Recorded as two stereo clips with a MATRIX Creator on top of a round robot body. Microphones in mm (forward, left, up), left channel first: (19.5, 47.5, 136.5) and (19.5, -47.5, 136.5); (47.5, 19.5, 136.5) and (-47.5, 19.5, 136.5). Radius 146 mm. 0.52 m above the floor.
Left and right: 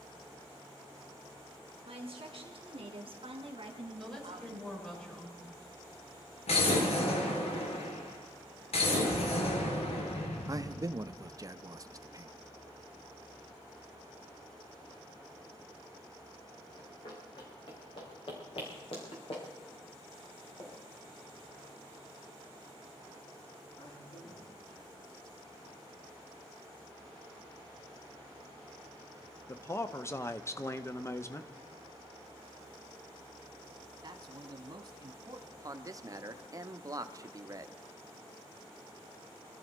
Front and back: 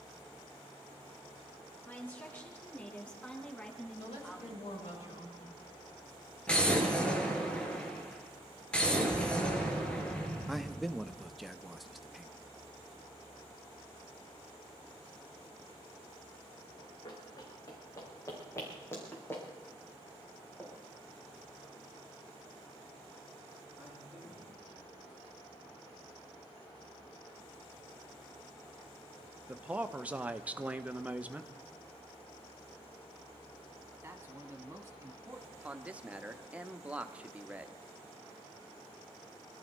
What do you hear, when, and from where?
1.9 s a woman speaking: 65° right, 3.5 m; by 4.7 s 85° right, 1.9 m
4.0 s a woman speaking: 10° left, 6 m
6.5 s an explosion: 80° left, 2.5 m
10.5 s a man speaking: 90° right, 0.8 m
16.8 s running footsteps: 45° left, 4.5 m; by 20.7 s 80° left, 6 m
23.8 s a man speaking: 105° left, 9 m
29.5 s a man speaking: 115° left, 1.0 m
34.0 s a man speaking: 120° right, 1.4 m
35.5 s a man speaking: 110° right, 1.1 m